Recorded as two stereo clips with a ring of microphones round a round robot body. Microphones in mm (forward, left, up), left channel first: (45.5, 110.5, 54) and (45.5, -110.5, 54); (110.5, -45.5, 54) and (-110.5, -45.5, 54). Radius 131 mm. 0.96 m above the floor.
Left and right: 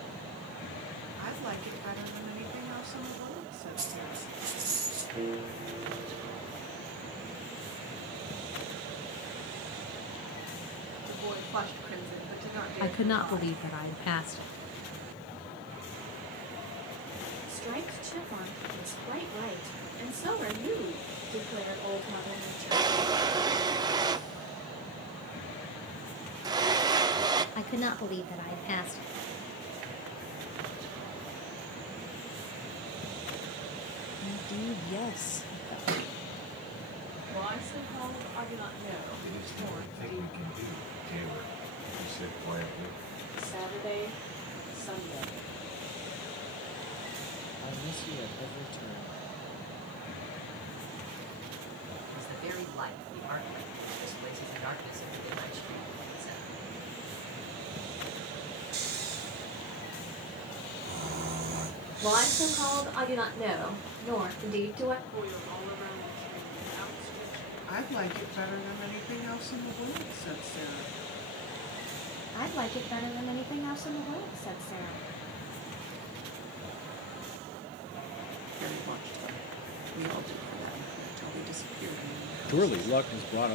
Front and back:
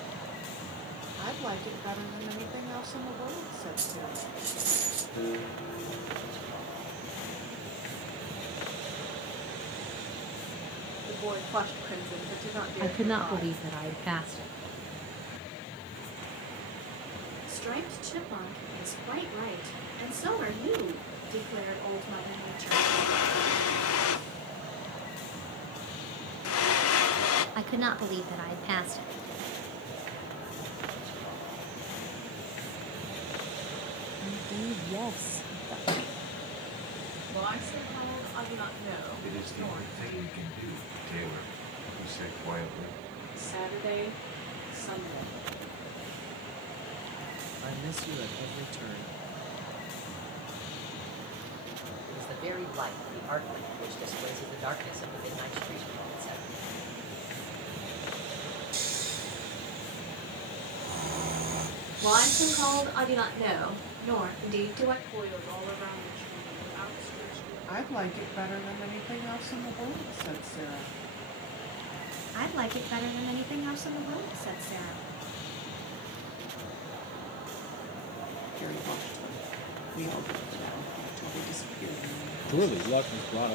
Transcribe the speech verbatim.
I like it better than anything else in the world, says Terry. The boy flushed crimson, but did not dare I could not cry. believe that I had passed it. Striped Chipmunk is quite right, and so are you, declared Old Mother Nature. I could not believe that I had passed it. Indeed, yes. Well, I said, how I do not know. It is the only thing you can do, Taylor, he said quietly. Saturday, Sunday. I miss you at every turn. It is the very light of the arc lamp which displaces the darkness of the midnight street, it said. Well, I'm so cold, I do not know, nor, indeed, do I coiled all around the tree with outstretched. I'd like it better than anything else in the world, said Sarah. I'd like it better than anything else in the world, said Sarah. Harry watched them. We all did that until they disappeared. Clearly, luck was brought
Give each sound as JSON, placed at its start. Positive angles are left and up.
{"t": 1.2, "sound": "a woman speaking", "azimuth_deg": -110, "distance_m": 2.5}
{"t": 3.8, "sound": "a dropped coin", "azimuth_deg": -150, "distance_m": 7.0}
{"t": 5.1, "sound": "a piano", "azimuth_deg": -20, "distance_m": 2.5}
{"t": 11.1, "sound": "a woman speaking", "azimuth_deg": -105, "distance_m": 3.0}
{"t": 12.8, "sound": "a woman speaking", "azimuth_deg": 95, "distance_m": 0.6}
{"t": 17.5, "sound": "a woman speaking", "azimuth_deg": -150, "distance_m": 4.0}
{"t": 22.7, "sound": "a drawer", "azimuth_deg": -20, "distance_m": 0.6}
{"t": 27.6, "sound": "a woman speaking", "azimuth_deg": 150, "distance_m": 1.1}
{"t": 34.2, "sound": "a woman speaking", "azimuth_deg": 105, "distance_m": 0.5}
{"t": 35.9, "sound": "a thud", "azimuth_deg": -70, "distance_m": 2.5}
{"t": 37.3, "sound": "a woman speaking", "azimuth_deg": -155, "distance_m": 6.0}
{"t": 39.2, "sound": "a man speaking", "azimuth_deg": -135, "distance_m": 5.5}
{"t": 43.4, "sound": "a woman speaking", "azimuth_deg": -175, "distance_m": 2.5}
{"t": 47.6, "sound": "a man speaking", "azimuth_deg": 155, "distance_m": 0.7}
{"t": 52.1, "sound": "a man speaking", "azimuth_deg": -115, "distance_m": 5.0}
{"t": 58.7, "sound": "snoring", "azimuth_deg": -135, "distance_m": 2.0}
{"t": 62.0, "sound": "a woman speaking", "azimuth_deg": -175, "distance_m": 3.5}
{"t": 65.0, "sound": "a woman speaking", "azimuth_deg": -110, "distance_m": 6.0}
{"t": 67.7, "sound": "a woman speaking", "azimuth_deg": 80, "distance_m": 2.5}
{"t": 72.3, "sound": "a woman speaking", "azimuth_deg": 165, "distance_m": 2.0}
{"t": 78.6, "sound": "a woman speaking", "azimuth_deg": -55, "distance_m": 2.5}
{"t": 82.5, "sound": "a man speaking", "azimuth_deg": 50, "distance_m": 0.7}